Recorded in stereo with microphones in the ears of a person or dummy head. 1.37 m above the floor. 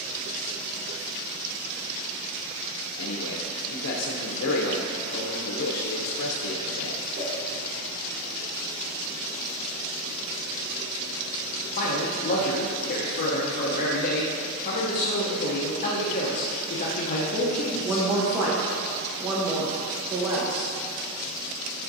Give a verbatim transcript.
Anyway, you've got something very wonderful in the wish to express the other day. Finally, luxury. Here's further for a very day. Covered the soil for you, Elliot Jones. You've occupied fourteen. One more fight. One more. The last.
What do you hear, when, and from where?
3.0 s a man speaking: 80° left, 0.7 m
7.2 s a whoosh: 45° right (ahead or behind), 1.7 m
11.8 s a man speaking: 45° left (ahead or behind), 0.8 m
17.8 s a woman speaking: 10° right (ahead or behind), 0.9 m